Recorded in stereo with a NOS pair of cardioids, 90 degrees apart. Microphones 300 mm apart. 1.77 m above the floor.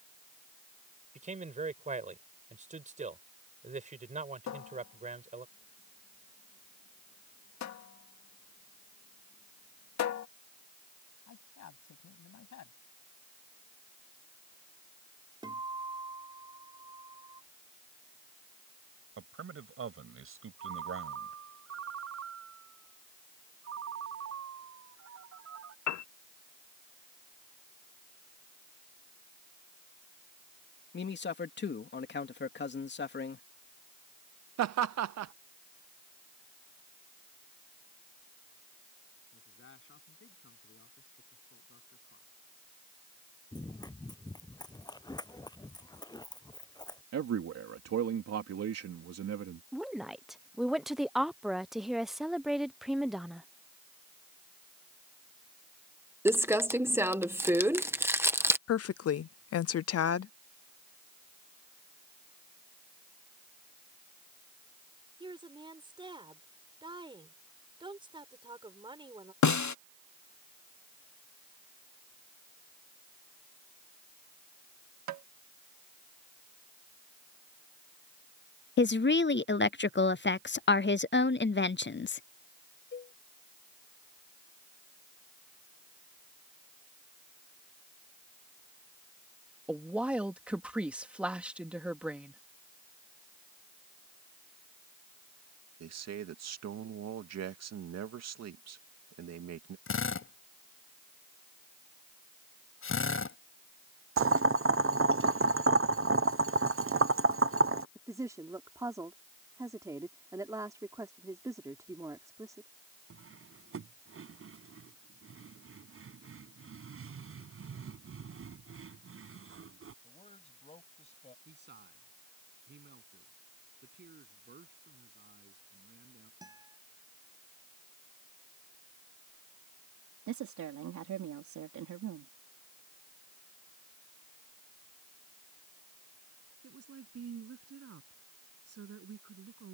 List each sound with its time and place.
1.1 s a man speaking: 25° right
4.5 s a cupboard door: 65° left
11.3 s a man speaking: 65° left
15.4 s a guitar: 15° right
19.2 s a man speaking: 45° right
20.6 s a ringtone: 55° right
25.9 s a piano: 70° left
30.9 s a man speaking: 35° left
34.6 s laughter: 60° right
39.3 s a man speaking: 40° left
43.5 s running footsteps: 15° left
47.1 s a man speaking: 55° right
49.7 s a woman speaking: straight ahead
56.2 s crumpling: 10° right
58.7 s a woman speaking: 55° left
65.2 s a woman speaking: 15° right
69.4 s a snare drum: 70° left
75.1 s tapping: 65° right
78.8 s a woman speaking: 40° left
82.9 s a cowbell: 40° left
89.7 s a woman speaking: 5° right
95.8 s a man speaking: 60° right
99.9 s a drill: 45° left
104.2 s boiling: 45° right
108.0 s a woman speaking: 10° right
113.1 s cutlery clinking: 45° right
120.0 s a man speaking: 20° left
121.5 s a man speaking: 35° right
126.4 s a guitar: 10° right
130.3 s a woman speaking: 70° right
136.6 s a woman speaking: 50° right